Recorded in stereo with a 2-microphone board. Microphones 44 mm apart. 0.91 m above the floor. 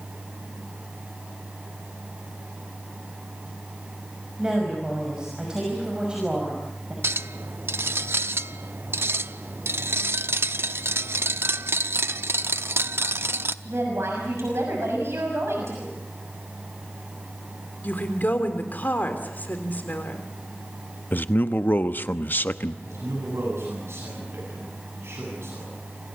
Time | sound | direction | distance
4.4 | a woman speaking | 20° right (ahead or behind) | 6 m
7.0 | a clink | 70° right (ahead or behind) | 0.7 m
13.7 | a woman speaking | 80° right | 6 m
17.8 | a woman speaking | 45° left (ahead or behind) | 3.5 m
21.1 | a man speaking | 50° left (ahead or behind) | 1.0 m
22.9 | a man speaking | 80° right | 8.5 m